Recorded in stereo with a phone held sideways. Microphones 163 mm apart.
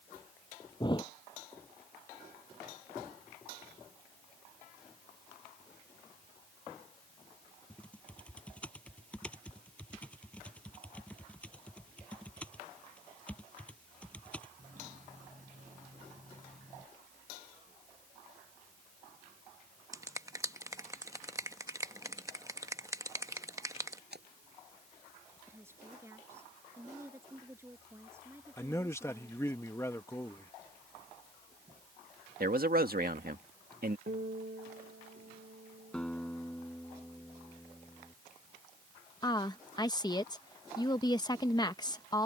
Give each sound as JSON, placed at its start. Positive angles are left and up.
{"t": 0.8, "sound": "a thud", "side_deg": 25}
{"t": 7.7, "sound": "typing on a keyboard", "side_deg": 5}
{"t": 14.6, "sound": "a doorbell", "side_deg": -50}
{"t": 19.9, "sound": "a finger snap", "side_deg": -20}
{"t": 24.1, "sound": "a splash", "side_deg": -80}
{"t": 25.5, "sound": "a woman speaking", "side_deg": -15}
{"t": 28.6, "sound": "a man speaking", "side_deg": 15}
{"t": 32.4, "sound": "a man speaking", "side_deg": -65}
{"t": 34.1, "sound": "a guitar", "side_deg": -70}
{"t": 35.9, "sound": "a guitar", "side_deg": 5}
{"t": 39.2, "sound": "a woman speaking", "side_deg": 25}